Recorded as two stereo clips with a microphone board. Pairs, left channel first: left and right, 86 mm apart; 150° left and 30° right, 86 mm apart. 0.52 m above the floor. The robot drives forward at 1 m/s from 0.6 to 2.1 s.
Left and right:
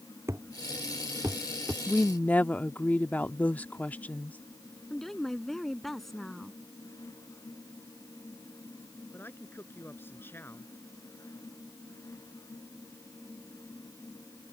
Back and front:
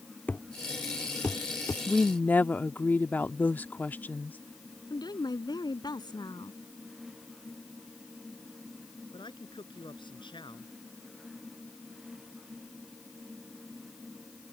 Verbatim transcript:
We never agreed about those questions. I'm doing my very best now. But I can cook you up some chow.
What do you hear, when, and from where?
0.3 s a thud: 140° right; by 1.8 s 155° right
1.9 s a woman speaking: 70° left; by 4.4 s 130° left
4.9 s a woman speaking: 175° left
9.1 s a man speaking: 155° left